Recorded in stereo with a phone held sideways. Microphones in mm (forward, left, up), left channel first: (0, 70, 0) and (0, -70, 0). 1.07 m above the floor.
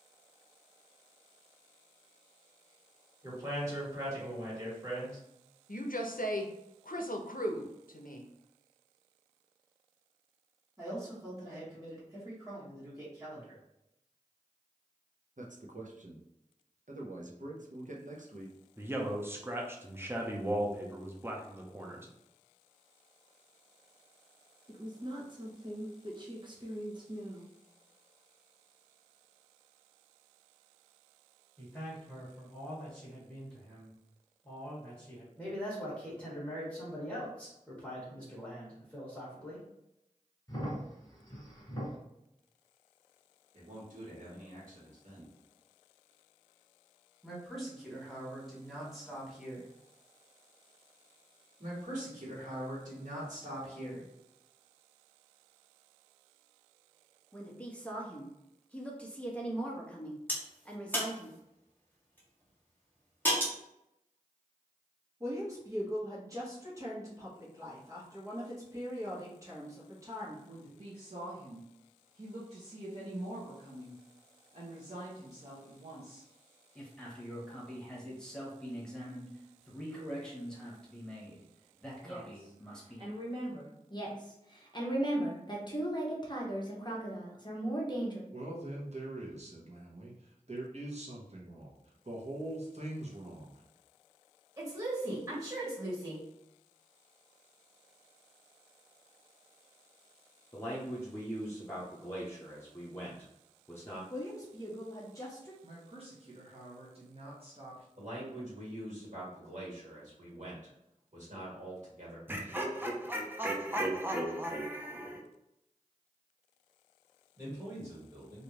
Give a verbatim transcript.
Your plans are impractical, my dear friend. You just say, Crystal Crew, to me. I also felt that I had committed every crime in the Newgate calendar. That's the question. Otherwise, Briggs will get next week. The yellow, scratched and shabby wallpaper was black in the corners. It was not something that she experienced now. He thanked her for all that she had been to him, all that she had... Maybe that's why Kate Tender married somebody else, replied Mister Land philosophically. It won't do to have any accidents then. My persecutor, however, did not stop here. My persecutor, however, did not stop here. When the thief saw him, he looked to see if any more were coming, and residing. William's Bugle had just returned to public life after one of its periodic terms of retirement. When the thief saw him, he looked to see if any more were coming, and resigned himself at once. If after your copy has itself been examined, three corrections have to be made. That copy yes. must be... And remember... Yes, and remember that two-legged tigers and crocodiles are more dangerous... Well, then there is, said Lamley. There is something wrong. The whole thing's wrong. It's Lucy. I'm sure it's Lucy. The language we used about the glacier as we went was not... William's Bugle had just... My persecutor, however, did not stop... The language we used about the glacier as we went was not altogether... The employees of the building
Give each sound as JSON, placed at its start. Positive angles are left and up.
{"t": 3.2, "sound": "a man speaking", "side_deg": -25, "distance_m": 1.7}
{"t": 5.7, "sound": "a woman speaking", "side_deg": 85, "distance_m": 0.6}
{"t": 10.8, "sound": "a man speaking", "side_deg": -20, "distance_m": 1.5}
{"t": 15.4, "sound": "a man speaking", "side_deg": -65, "distance_m": 0.7}
{"t": 18.8, "sound": "a man speaking", "side_deg": -15, "distance_m": 0.6}
{"t": 24.7, "sound": "a woman speaking", "side_deg": -35, "distance_m": 1.0}
{"t": 31.6, "sound": "a man speaking", "side_deg": 5, "distance_m": 1.4}
{"t": 35.4, "sound": "a man speaking", "side_deg": 5, "distance_m": 1.4}
{"t": 40.5, "sound": "a crack", "side_deg": 30, "distance_m": 1.5}
{"t": 43.5, "sound": "a man speaking", "side_deg": -65, "distance_m": 1.7}
{"t": 47.2, "sound": "a man speaking", "side_deg": 0, "distance_m": 1.6}
{"t": 51.6, "sound": "a man speaking", "side_deg": -60, "distance_m": 1.8}
{"t": 57.3, "sound": "a woman speaking", "side_deg": 10, "distance_m": 0.9}
{"t": 60.3, "sound": "a crack", "side_deg": 15, "distance_m": 1.1}
{"t": 65.2, "sound": "a woman speaking", "side_deg": -25, "distance_m": 1.2}
{"t": 70.5, "sound": "a woman speaking", "side_deg": -50, "distance_m": 0.9}
{"t": 76.8, "sound": "a man speaking", "side_deg": 5, "distance_m": 1.2}
{"t": 82.0, "sound": "a woman speaking", "side_deg": -40, "distance_m": 1.5}
{"t": 83.9, "sound": "a woman speaking", "side_deg": 30, "distance_m": 0.9}
{"t": 88.3, "sound": "a man speaking", "side_deg": -55, "distance_m": 1.1}
{"t": 94.6, "sound": "a woman speaking", "side_deg": -25, "distance_m": 1.9}
{"t": 100.5, "sound": "a man speaking", "side_deg": 15, "distance_m": 0.7}
{"t": 104.1, "sound": "a woman speaking", "side_deg": 25, "distance_m": 0.6}
{"t": 105.6, "sound": "a man speaking", "side_deg": -45, "distance_m": 1.0}
{"t": 108.0, "sound": "a man speaking", "side_deg": -60, "distance_m": 2.0}
{"t": 112.3, "sound": "laughter", "side_deg": -15, "distance_m": 0.6}
{"t": 117.4, "sound": "a man speaking", "side_deg": -20, "distance_m": 1.8}